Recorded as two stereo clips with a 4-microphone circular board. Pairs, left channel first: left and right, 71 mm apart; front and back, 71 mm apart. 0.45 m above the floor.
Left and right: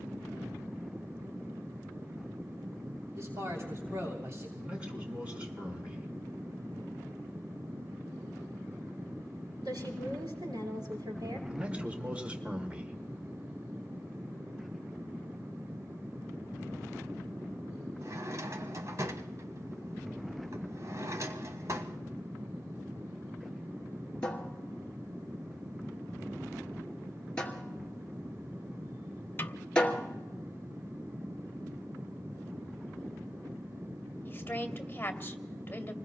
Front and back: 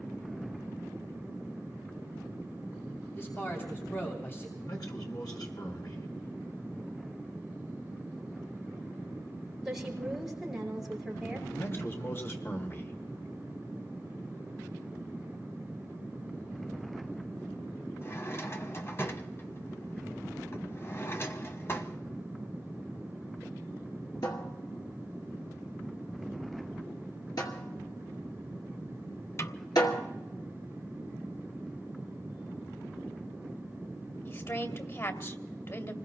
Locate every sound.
3.1 s a man speaking: 55° right, 3 m
4.6 s a man speaking: 20° right, 5 m
9.7 s a woman speaking: 95° right, 7.5 m
11.5 s a man speaking: 30° right, 1.8 m
18.0 s a drawer: 50° right, 1.3 m
24.2 s a cupboard door: 15° left, 2.5 m
29.4 s a snare drum: 40° left, 0.5 m
34.2 s a woman speaking: 30° left, 2.5 m